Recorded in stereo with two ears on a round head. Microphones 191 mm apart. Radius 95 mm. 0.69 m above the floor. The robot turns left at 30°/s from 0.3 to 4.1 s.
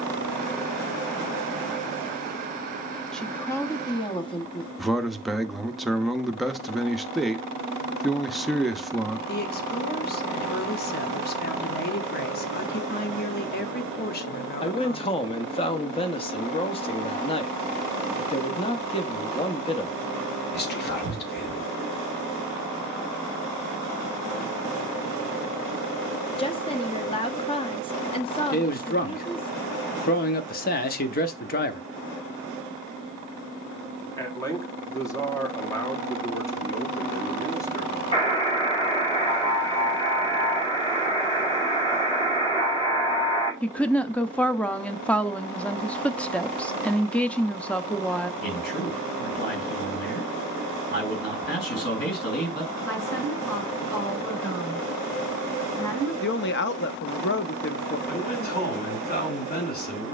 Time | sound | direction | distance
3.1 | a woman speaking | 5° left (ahead or behind) | 0.8 m
4.8 | a man speaking | centre (ahead or behind) | 0.7 m
9.3 | a woman speaking | 45° left (ahead or behind) | 1.3 m
14.6 | a man speaking | 25° left (ahead or behind) | 0.9 m
20.5 | whispering | 50° left (ahead or behind) | 2.0 m
26.4 | a woman speaking | 25° left (ahead or behind) | 0.9 m
28.5 | a man speaking | 40° left (ahead or behind) | 0.9 m
34.2 | a man speaking | 15° left (ahead or behind) | 1.5 m
38.1 | a buzzer | 25° left (ahead or behind) | 4 m
43.6 | a woman speaking | 5° left (ahead or behind) | 0.6 m
48.4 | a man speaking | 45° left (ahead or behind) | 4 m
52.9 | a woman speaking | 10° left (ahead or behind) | 3.5 m
56.2 | a woman speaking | 50° left (ahead or behind) | 0.8 m
58.1 | a man speaking | 45° left (ahead or behind) | 4.5 m